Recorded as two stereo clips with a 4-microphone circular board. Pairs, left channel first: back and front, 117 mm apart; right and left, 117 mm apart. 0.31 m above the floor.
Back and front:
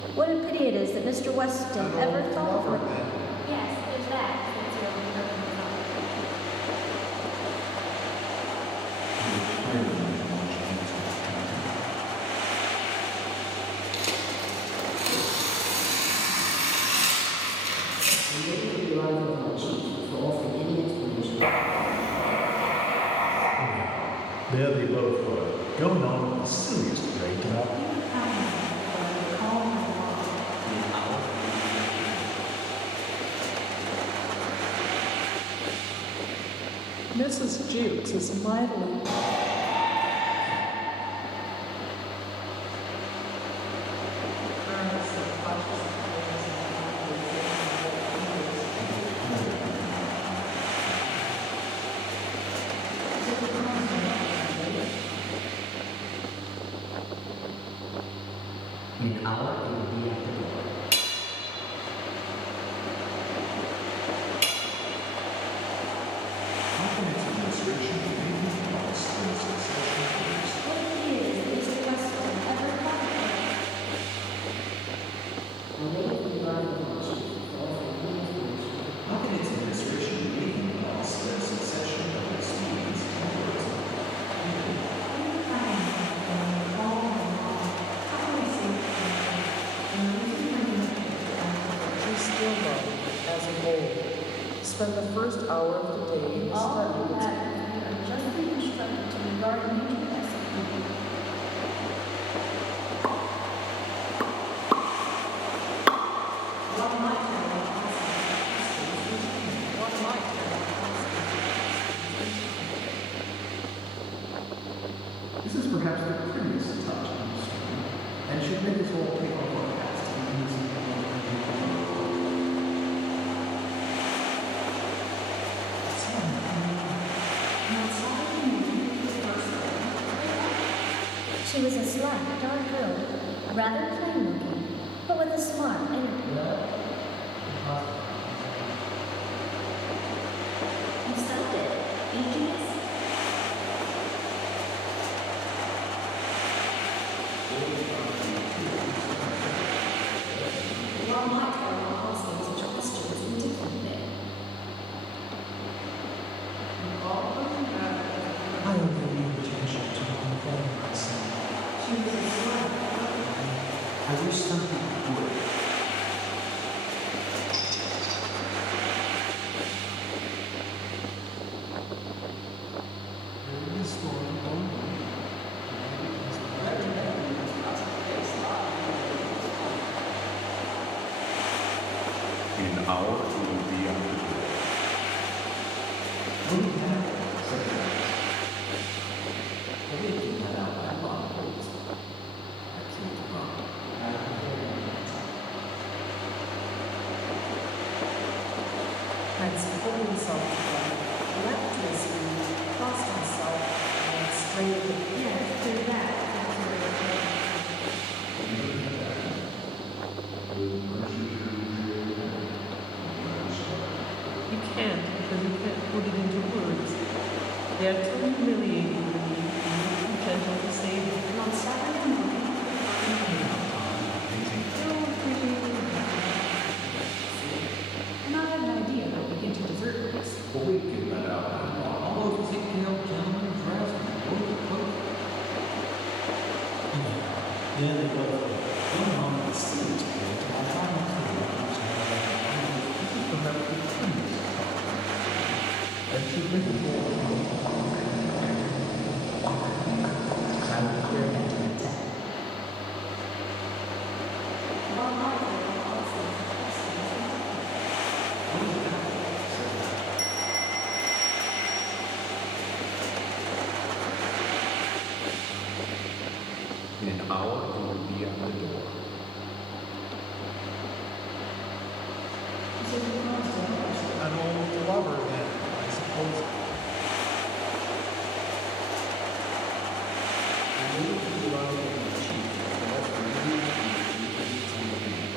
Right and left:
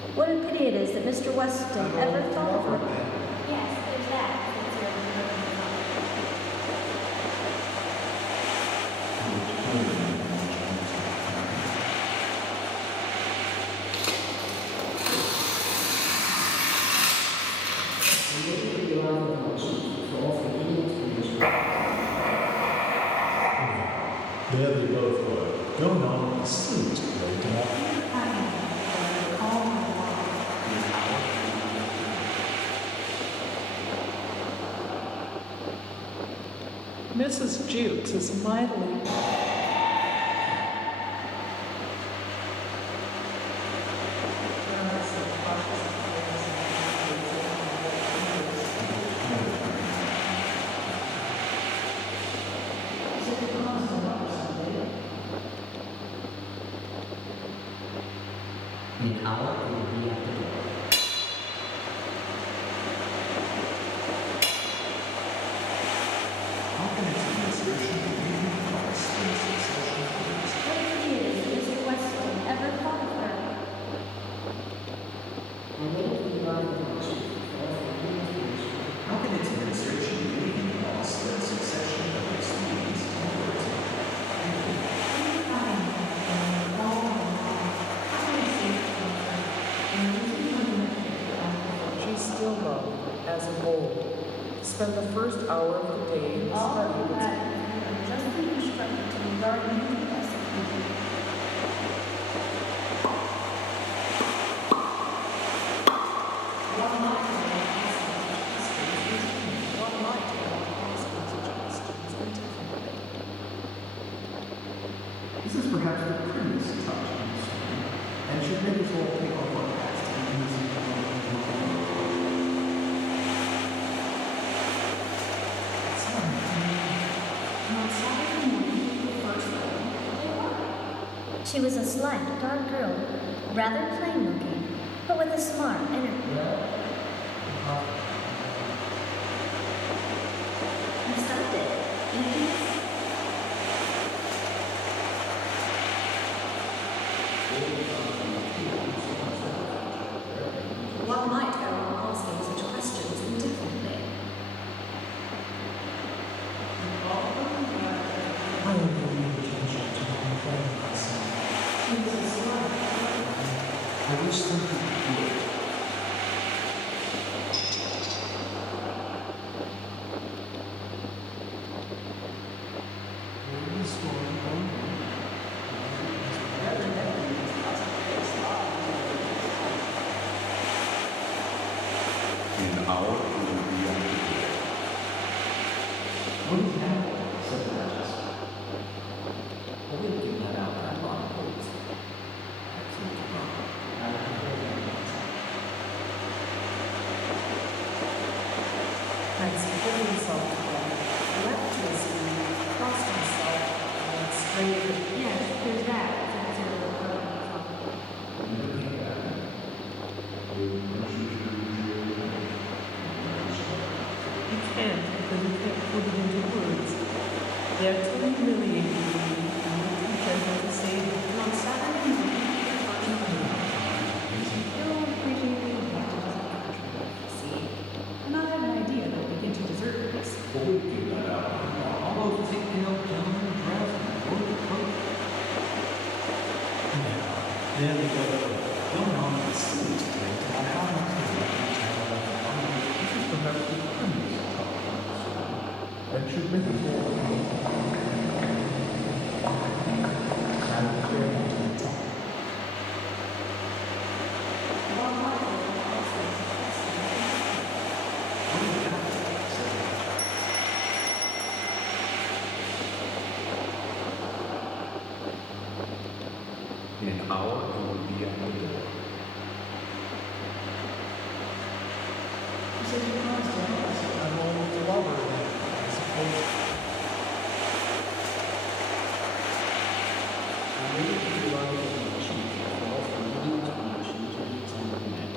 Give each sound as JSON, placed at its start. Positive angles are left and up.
{"t": 0.2, "sound": "a woman speaking", "azimuth_deg": 40, "distance_m": 1.0}
{"t": 1.8, "sound": "a woman speaking", "azimuth_deg": -45, "distance_m": 1.7}
{"t": 3.5, "sound": "a woman speaking", "azimuth_deg": -45, "distance_m": 2.5}
{"t": 9.2, "sound": "a man speaking", "azimuth_deg": -95, "distance_m": 2.5}
{"t": 13.9, "sound": "tearing paper", "azimuth_deg": 10, "distance_m": 2.0}
{"t": 18.3, "sound": "a woman speaking", "azimuth_deg": -85, "distance_m": 2.5}
{"t": 21.4, "sound": "writing", "azimuth_deg": -150, "distance_m": 3.5}
{"t": 23.6, "sound": "a man speaking", "azimuth_deg": 105, "distance_m": 1.3}
{"t": 27.8, "sound": "a woman speaking", "azimuth_deg": -5, "distance_m": 2.5}
{"t": 30.7, "sound": "a man speaking", "azimuth_deg": -25, "distance_m": 1.9}
{"t": 37.1, "sound": "a woman speaking", "azimuth_deg": 170, "distance_m": 1.1}
{"t": 39.0, "sound": "a shout", "azimuth_deg": -90, "distance_m": 3.5}
{"t": 44.6, "sound": "a woman speaking", "azimuth_deg": -100, "distance_m": 3.0}
{"t": 48.8, "sound": "a man speaking", "azimuth_deg": 175, "distance_m": 2.5}
{"t": 53.1, "sound": "a man speaking", "azimuth_deg": -100, "distance_m": 3.5}
{"t": 59.0, "sound": "a man speaking", "azimuth_deg": 130, "distance_m": 1.7}
{"t": 60.9, "sound": "hammering", "azimuth_deg": 25, "distance_m": 1.5}
{"t": 66.8, "sound": "a man speaking", "azimuth_deg": -25, "distance_m": 2.5}
{"t": 70.6, "sound": "a woman speaking", "azimuth_deg": 15, "distance_m": 2.0}
{"t": 75.8, "sound": "a woman speaking", "azimuth_deg": -105, "distance_m": 4.5}
{"t": 79.1, "sound": "a man speaking", "azimuth_deg": -160, "distance_m": 3.0}
{"t": 85.1, "sound": "a woman speaking", "azimuth_deg": -40, "distance_m": 4.5}
{"t": 92.0, "sound": "a woman speaking", "azimuth_deg": 150, "distance_m": 1.1}
{"t": 96.3, "sound": "a woman speaking", "azimuth_deg": -35, "distance_m": 2.0}
{"t": 103.0, "sound": "a pop", "azimuth_deg": -80, "distance_m": 0.9}
{"t": 106.7, "sound": "a woman speaking", "azimuth_deg": -105, "distance_m": 3.0}
{"t": 109.7, "sound": "a woman speaking", "azimuth_deg": -75, "distance_m": 1.0}
{"t": 115.4, "sound": "a man speaking", "azimuth_deg": -25, "distance_m": 3.0}
{"t": 121.6, "sound": "a guitar", "azimuth_deg": 5, "distance_m": 2.5}
{"t": 125.8, "sound": "a woman speaking", "azimuth_deg": 160, "distance_m": 2.0}
{"t": 127.7, "sound": "a woman speaking", "azimuth_deg": 35, "distance_m": 2.5}
{"t": 131.4, "sound": "a woman speaking", "azimuth_deg": 0, "distance_m": 1.3}
{"t": 136.2, "sound": "a man speaking", "azimuth_deg": 25, "distance_m": 3.0}
{"t": 141.1, "sound": "a woman speaking", "azimuth_deg": 5, "distance_m": 3.5}
{"t": 147.4, "sound": "a man speaking", "azimuth_deg": -165, "distance_m": 4.5}
{"t": 151.0, "sound": "a woman speaking", "azimuth_deg": -175, "distance_m": 3.5}
{"t": 156.8, "sound": "a woman speaking", "azimuth_deg": -70, "distance_m": 2.5}
{"t": 158.6, "sound": "a woman speaking", "azimuth_deg": -75, "distance_m": 1.2}
{"t": 161.8, "sound": "a woman speaking", "azimuth_deg": -75, "distance_m": 3.5}
{"t": 163.2, "sound": "a man speaking", "azimuth_deg": -70, "distance_m": 1.8}
{"t": 167.5, "sound": "a squeak", "azimuth_deg": 55, "distance_m": 1.4}
{"t": 173.4, "sound": "a man speaking", "azimuth_deg": -130, "distance_m": 1.6}
{"t": 176.5, "sound": "a man speaking", "azimuth_deg": 25, "distance_m": 2.0}
{"t": 182.6, "sound": "a man speaking", "azimuth_deg": 55, "distance_m": 1.1}
{"t": 186.4, "sound": "a man speaking", "azimuth_deg": -150, "distance_m": 1.9}
{"t": 189.9, "sound": "a man speaking", "azimuth_deg": -130, "distance_m": 1.9}
{"t": 194.0, "sound": "a man speaking", "azimuth_deg": -135, "distance_m": 4.5}
{"t": 199.4, "sound": "a woman speaking", "azimuth_deg": 135, "distance_m": 1.3}
{"t": 205.2, "sound": "a woman speaking", "azimuth_deg": -5, "distance_m": 2.5}
{"t": 208.4, "sound": "a man speaking", "azimuth_deg": -60, "distance_m": 3.0}
{"t": 214.5, "sound": "a woman speaking", "azimuth_deg": -60, "distance_m": 1.1}
{"t": 221.3, "sound": "a woman speaking", "azimuth_deg": 10, "distance_m": 1.6}
{"t": 223.0, "sound": "a man speaking", "azimuth_deg": 105, "distance_m": 1.2}
{"t": 224.8, "sound": "a woman speaking", "azimuth_deg": 30, "distance_m": 1.3}
{"t": 230.5, "sound": "a man speaking", "azimuth_deg": -70, "distance_m": 3.5}
{"t": 232.0, "sound": "a man speaking", "azimuth_deg": -15, "distance_m": 2.0}
{"t": 236.9, "sound": "a man speaking", "azimuth_deg": 170, "distance_m": 1.9}
{"t": 243.0, "sound": "a man speaking", "azimuth_deg": -145, "distance_m": 1.1}
{"t": 246.6, "sound": "boiling", "azimuth_deg": -160, "distance_m": 1.5}
{"t": 250.7, "sound": "a man speaking", "azimuth_deg": -120, "distance_m": 1.1}
{"t": 254.9, "sound": "a woman speaking", "azimuth_deg": -95, "distance_m": 4.0}
{"t": 258.5, "sound": "a man speaking", "azimuth_deg": -5, "distance_m": 2.5}
{"t": 260.2, "sound": "a bell", "azimuth_deg": 65, "distance_m": 1.0}
{"t": 267.0, "sound": "a man speaking", "azimuth_deg": -50, "distance_m": 1.0}
{"t": 272.8, "sound": "a man speaking", "azimuth_deg": -150, "distance_m": 4.5}
{"t": 274.2, "sound": "a woman speaking", "azimuth_deg": -100, "distance_m": 1.2}
{"t": 276.5, "sound": "whispering", "azimuth_deg": 90, "distance_m": 1.7}
{"t": 280.8, "sound": "a woman speaking", "azimuth_deg": 15, "distance_m": 1.2}